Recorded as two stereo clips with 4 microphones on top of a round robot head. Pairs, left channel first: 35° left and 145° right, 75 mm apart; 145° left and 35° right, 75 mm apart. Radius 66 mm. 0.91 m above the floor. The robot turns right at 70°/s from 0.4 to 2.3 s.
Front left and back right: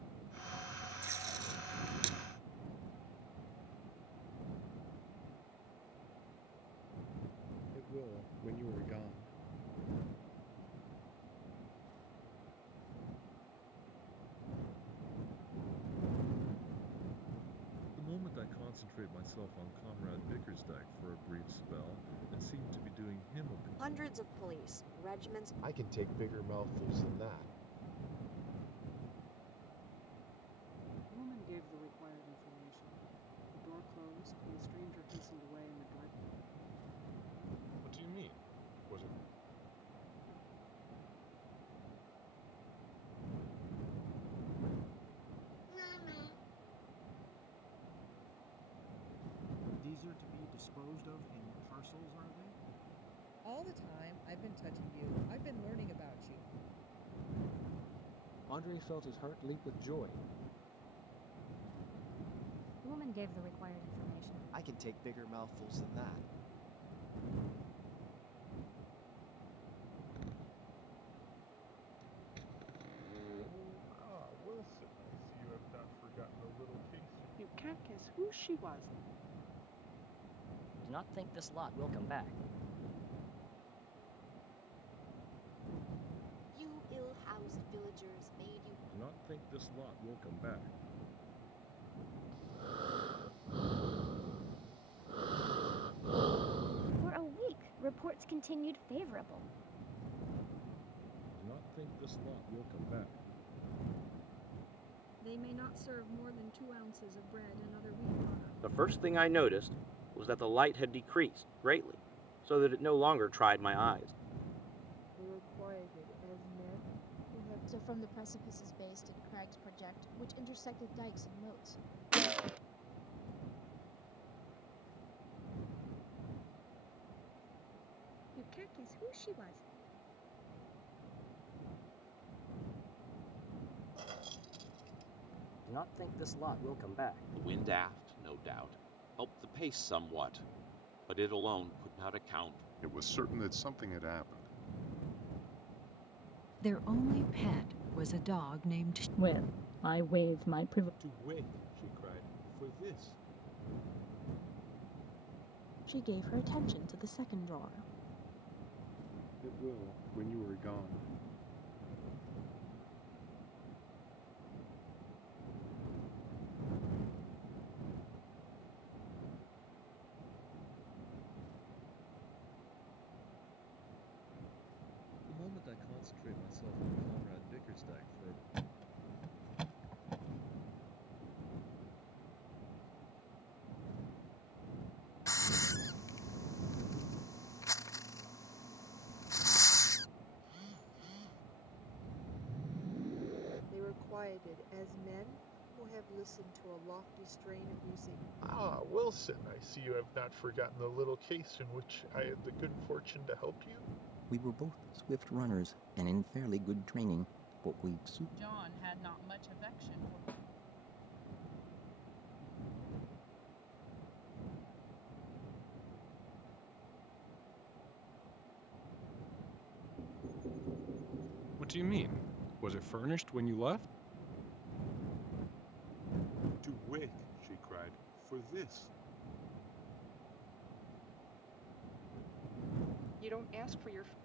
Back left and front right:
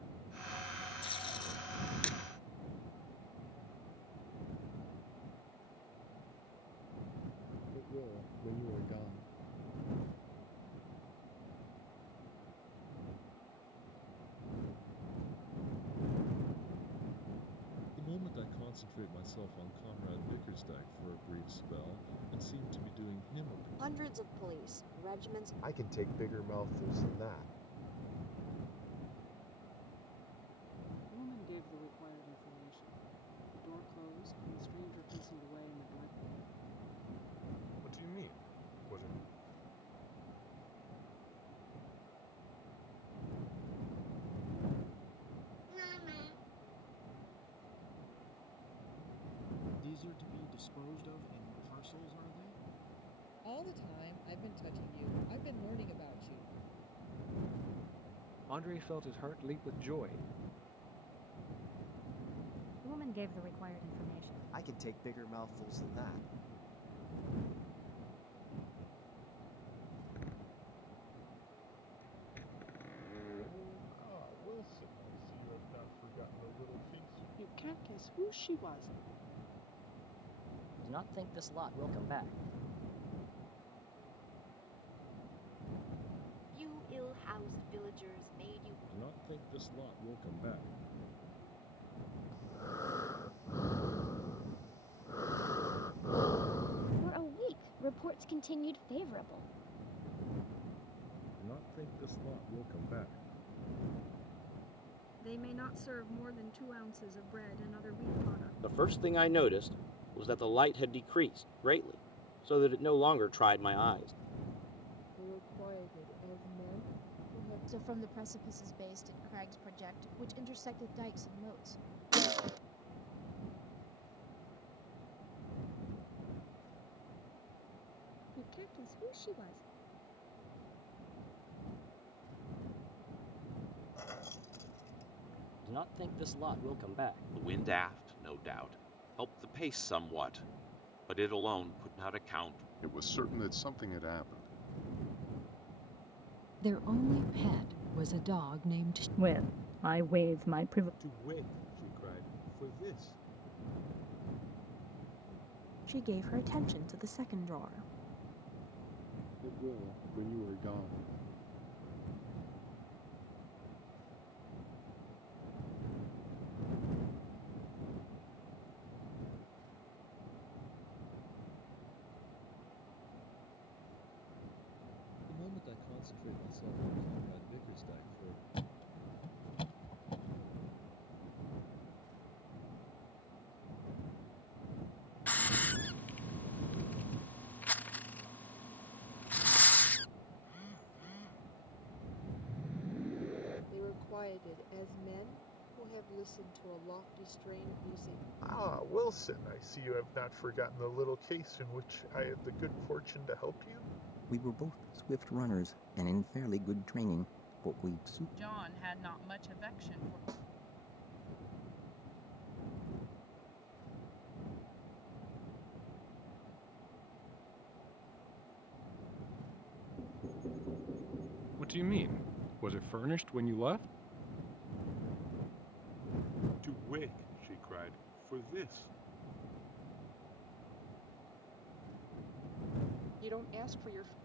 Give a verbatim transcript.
It will when you are gone. The moment I concentrate myself on Comrade Bickersdyke for a brief spell, and seem to be doing him a... Hundreds of police, regiments... I can take bigger mouthfuls than that. The woman gave the required information. The door closed, and the stranger hastened away in the direction. What do you mean? Was it... These are to be disposed of in parcels, are they? All the time I've been touching you. I've been learning about you. Andre felt his heart leap with joy. The woman gave the required information. I can take bigger mouthfuls than that. Ah, listen, I see you have not forgotten the little case. You can't guess who she was. Do not think this lot will come back. You ill-housed villagers made you... Do not think this lot will come back. For a week, reports continued favorable. Do not think this lot will come back. They may not serve more than two ounces of bread and other wheat products. The first thing I noticed was that the light had decreased greatly, so that it no longer tried my eyes. They were quieted as men who have... So from the precipice's base did crags project, which intersected dikes and moats. You can't guess who she was. Do not think this lot will come back. The wind aft, no doubt, helped the pace somewhat, but it alone could not account. It was certain that something had happened. Their only pet was a dog named... Well, I waved my privilege. To wait, she cried, for this. She gave her attention to the second drawer. It will when you are gone. The moment I concentrate myself on Comrade Bickersdyke for... They were quieted as men who have listened to a lofty strain of music. Ah, Wilson, I see you have not forgotten the little case in which I had the good fortune to help you. We were both swift runners and in fairly good training, but we... John had not much affection for... What do you mean? Was it furnished when you left? To wake, she cried, for this. You don't ask for your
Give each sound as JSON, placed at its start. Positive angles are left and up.
{"t": 1.0, "sound": "tape being pulled", "azimuth_deg": 150}
{"t": 7.7, "sound": "a man speaking", "azimuth_deg": 120}
{"t": 18.0, "sound": "a man speaking", "azimuth_deg": 145}
{"t": 23.8, "sound": "a woman speaking", "azimuth_deg": -65}
{"t": 25.6, "sound": "a man speaking", "azimuth_deg": -165}
{"t": 31.1, "sound": "a woman speaking", "azimuth_deg": 170}
{"t": 35.1, "sound": "tearing paper", "azimuth_deg": 180}
{"t": 37.8, "sound": "a man speaking", "azimuth_deg": -165}
{"t": 45.7, "sound": "a child speaking", "azimuth_deg": 0}
{"t": 49.8, "sound": "a man speaking", "azimuth_deg": 155}
{"t": 53.4, "sound": "a woman speaking", "azimuth_deg": 160}
{"t": 58.5, "sound": "a man speaking", "azimuth_deg": 35}
{"t": 62.8, "sound": "a woman speaking", "azimuth_deg": -95}
{"t": 64.5, "sound": "a man speaking", "azimuth_deg": -170}
{"t": 70.1, "sound": "a door slam", "azimuth_deg": -145}
{"t": 73.9, "sound": "a man speaking", "azimuth_deg": 155}
{"t": 77.4, "sound": "a woman speaking", "azimuth_deg": 145}
{"t": 80.8, "sound": "a man speaking", "azimuth_deg": -60}
{"t": 86.5, "sound": "a woman speaking", "azimuth_deg": -105}
{"t": 88.9, "sound": "a man speaking", "azimuth_deg": 140}
{"t": 92.3, "sound": "breathing", "azimuth_deg": -160}
{"t": 97.0, "sound": "a woman speaking", "azimuth_deg": 155}
{"t": 101.3, "sound": "a man speaking", "azimuth_deg": -155}
{"t": 105.2, "sound": "a woman speaking", "azimuth_deg": -135}
{"t": 108.6, "sound": "a man speaking", "azimuth_deg": 145}
{"t": 115.2, "sound": "a woman speaking", "azimuth_deg": 160}
{"t": 117.7, "sound": "a woman speaking", "azimuth_deg": 5}
{"t": 122.1, "sound": "a gunshot", "azimuth_deg": -70}
{"t": 128.4, "sound": "a woman speaking", "azimuth_deg": 115}
{"t": 134.0, "sound": "keys jangling", "azimuth_deg": -155}
{"t": 135.6, "sound": "a man speaking", "azimuth_deg": -20}
{"t": 137.3, "sound": "a man speaking", "azimuth_deg": -130}
{"t": 142.8, "sound": "a man speaking", "azimuth_deg": 175}
{"t": 146.6, "sound": "a woman speaking", "azimuth_deg": -50}
{"t": 149.2, "sound": "a woman speaking", "azimuth_deg": 15}
{"t": 151.0, "sound": "a man speaking", "azimuth_deg": -175}
{"t": 155.9, "sound": "a woman speaking", "azimuth_deg": 10}
{"t": 159.4, "sound": "a man speaking", "azimuth_deg": -40}
{"t": 175.3, "sound": "a man speaking", "azimuth_deg": 135}
{"t": 178.5, "sound": "a thud", "azimuth_deg": 135}
{"t": 185.3, "sound": "a hiss", "azimuth_deg": 80}
{"t": 190.3, "sound": "a phone buzzing", "azimuth_deg": -145}
{"t": 191.7, "sound": "a whoosh", "azimuth_deg": -110}
{"t": 193.7, "sound": "a woman speaking", "azimuth_deg": 160}
{"t": 198.4, "sound": "a man speaking", "azimuth_deg": -165}
{"t": 204.3, "sound": "a man speaking", "azimuth_deg": -175}
{"t": 208.4, "sound": "a woman speaking", "azimuth_deg": -120}
{"t": 210.3, "sound": "a snare drum", "azimuth_deg": -30}
{"t": 220.0, "sound": "knocking", "azimuth_deg": -120}
{"t": 221.6, "sound": "a man speaking", "azimuth_deg": -65}
{"t": 226.6, "sound": "a man speaking", "azimuth_deg": -95}
{"t": 233.2, "sound": "a woman speaking", "azimuth_deg": -65}